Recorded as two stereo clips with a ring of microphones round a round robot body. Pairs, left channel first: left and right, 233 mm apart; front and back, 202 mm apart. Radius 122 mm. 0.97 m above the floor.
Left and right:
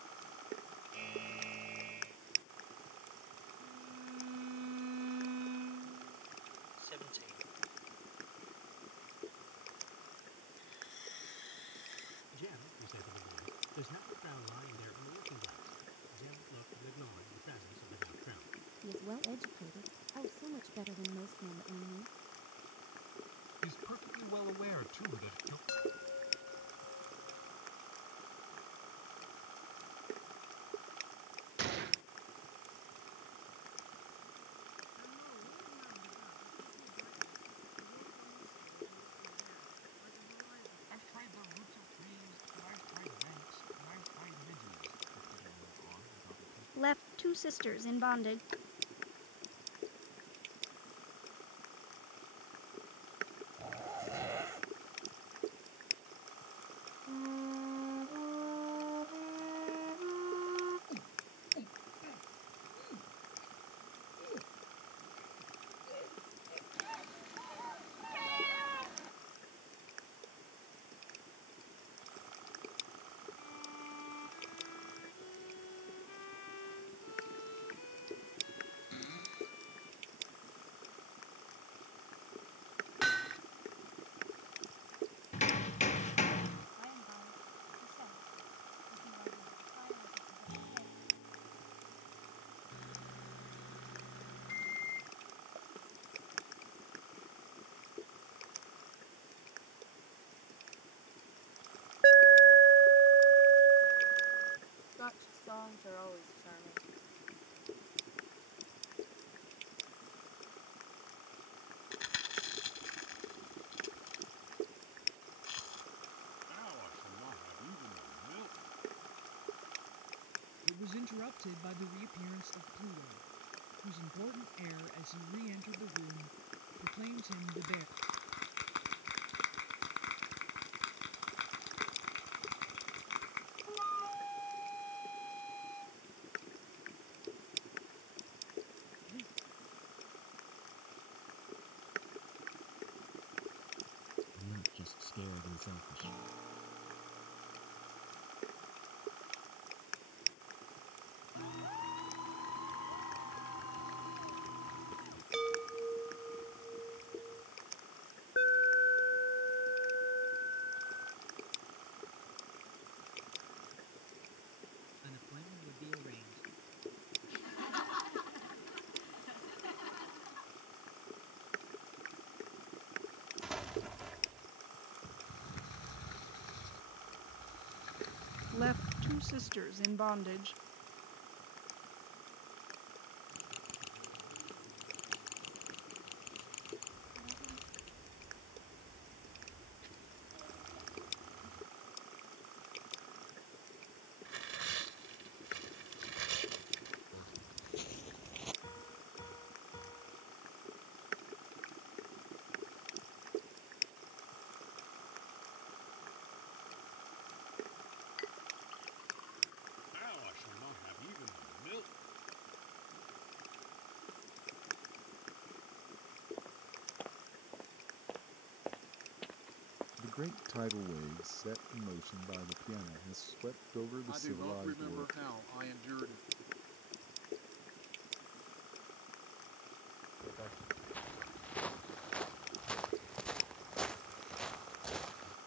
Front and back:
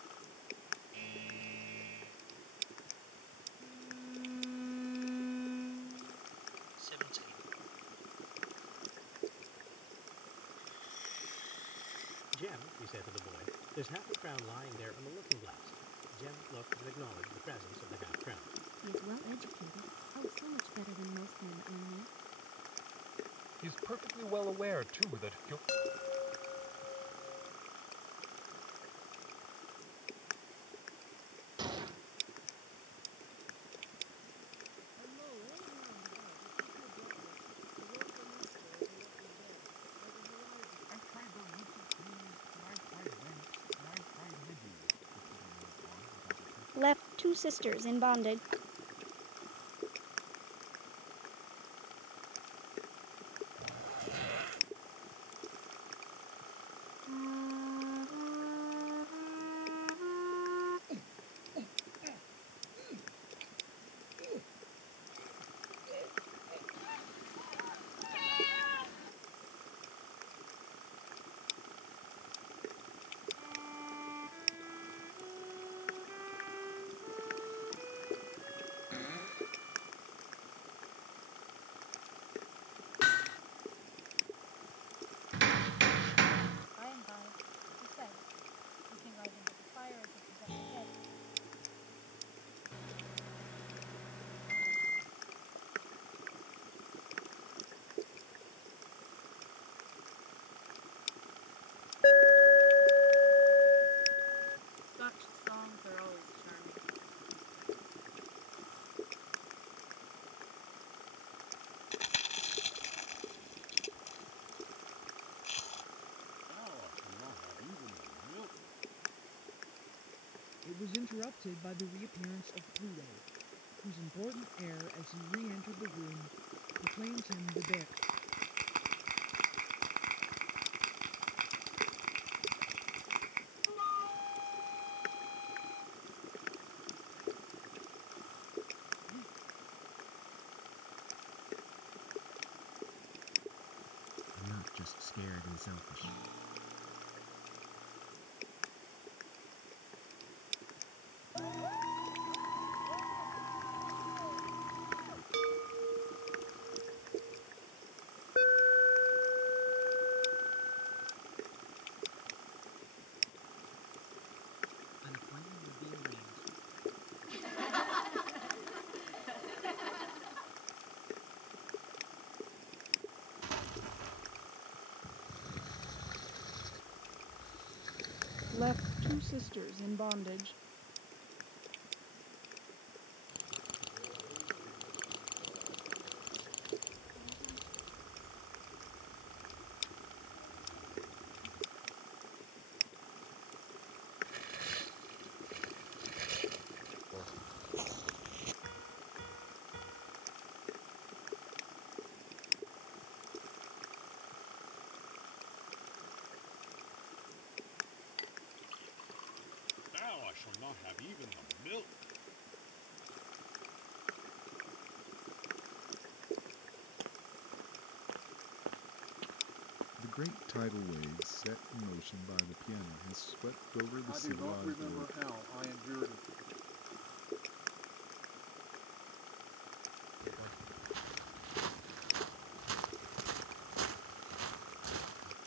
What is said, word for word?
seventy. Jem, he said to the boy, there's half a crown lying there on the looking glass. Jem looked and acknowledged the presence of the half crown. He is well educated. Oh, so much better than most men that we know. He's perfectly well aware, too, that you're... Left two sisters in bondage. By and by, he said, looking right into the fire as if to get the hit. Such songs are always charming. Alice won't have even the milk. It was interrupted by the reappearance of Pluto, whose important air as he re-entered the room proclaimed him the bear. I'm not just scared and selfish. An appointment would be arranged. Left two sisters in bondage. Now I shall not have even the milk. The great tidal waves set in motion by the piano has swept over the I civilized world. I do not remember world. how I endured it.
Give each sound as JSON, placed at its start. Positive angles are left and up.
{"t": 0.9, "sound": "a buzzer", "azimuth_deg": -145}
{"t": 3.6, "sound": "a violin", "azimuth_deg": -95}
{"t": 6.8, "sound": "a man speaking", "azimuth_deg": -170}
{"t": 10.6, "sound": "cutlery clinking", "azimuth_deg": 50}
{"t": 12.3, "sound": "a man speaking", "azimuth_deg": 85}
{"t": 18.8, "sound": "a woman speaking", "azimuth_deg": -165}
{"t": 23.6, "sound": "a man speaking", "azimuth_deg": 100}
{"t": 25.7, "sound": "a chime", "azimuth_deg": 55}
{"t": 31.6, "sound": "a gunshot", "azimuth_deg": -115}
{"t": 35.0, "sound": "a woman speaking", "azimuth_deg": 120}
{"t": 40.9, "sound": "a man speaking", "azimuth_deg": -80}
{"t": 46.8, "sound": "a woman speaking", "azimuth_deg": 120}
{"t": 48.5, "sound": "a clap", "azimuth_deg": 140}
{"t": 53.6, "sound": "a zipper", "azimuth_deg": -165}
{"t": 57.1, "sound": "a flute", "azimuth_deg": -155}
{"t": 60.9, "sound": "a shout", "azimuth_deg": 140}
{"t": 66.7, "sound": "a bird", "azimuth_deg": 0}
{"t": 68.1, "sound": "a cat meowing", "azimuth_deg": -10}
{"t": 73.4, "sound": "a violin", "azimuth_deg": 105}
{"t": 78.9, "sound": "a cupboard door", "azimuth_deg": 80}
{"t": 83.0, "sound": "hammering", "azimuth_deg": 0}
{"t": 85.3, "sound": "hammering", "azimuth_deg": 150}
{"t": 86.8, "sound": "a woman speaking", "azimuth_deg": 80}
{"t": 90.5, "sound": "a guitar", "azimuth_deg": 60}
{"t": 92.7, "sound": "a microwave", "azimuth_deg": 80}
{"t": 95.5, "sound": "a pop", "azimuth_deg": -35}
{"t": 102.0, "sound": "an alarm", "azimuth_deg": -55}
{"t": 105.0, "sound": "a woman speaking", "azimuth_deg": 165}
{"t": 111.9, "sound": "chewing", "azimuth_deg": 55}
{"t": 116.5, "sound": "a man speaking", "azimuth_deg": -115}
{"t": 120.7, "sound": "a woman speaking", "azimuth_deg": -85}
{"t": 126.9, "sound": "a clap", "azimuth_deg": 130}
{"t": 133.7, "sound": "a flute", "azimuth_deg": 5}
{"t": 139.1, "sound": "breathing", "azimuth_deg": 5}
{"t": 144.3, "sound": "a man speaking", "azimuth_deg": 20}
{"t": 146.0, "sound": "a guitar", "azimuth_deg": -170}
{"t": 151.3, "sound": "a clap", "azimuth_deg": 75}
{"t": 155.3, "sound": "a chime", "azimuth_deg": -175}
{"t": 158.4, "sound": "an alarm", "azimuth_deg": 45}
{"t": 165.0, "sound": "a man speaking", "azimuth_deg": -35}
{"t": 167.3, "sound": "laughter", "azimuth_deg": 85}
{"t": 173.4, "sound": "an explosion", "azimuth_deg": 180}
{"t": 175.0, "sound": "a sliding door", "azimuth_deg": 70}
{"t": 178.5, "sound": "a woman speaking", "azimuth_deg": -115}
{"t": 183.3, "sound": "a bell", "azimuth_deg": 65}
{"t": 186.9, "sound": "a child speaking", "azimuth_deg": -40}
{"t": 194.2, "sound": "tearing paper", "azimuth_deg": -125}
{"t": 197.1, "sound": "footsteps", "azimuth_deg": 85}
{"t": 198.6, "sound": "a piano", "azimuth_deg": 165}
{"t": 208.2, "sound": "a clink", "azimuth_deg": 60}
{"t": 209.9, "sound": "a man speaking", "azimuth_deg": 45}
{"t": 216.4, "sound": "footsteps", "azimuth_deg": 170}
{"t": 220.0, "sound": "a man speaking", "azimuth_deg": -15}
{"t": 224.1, "sound": "a man speaking", "azimuth_deg": -100}
{"t": 230.2, "sound": "footsteps", "azimuth_deg": 170}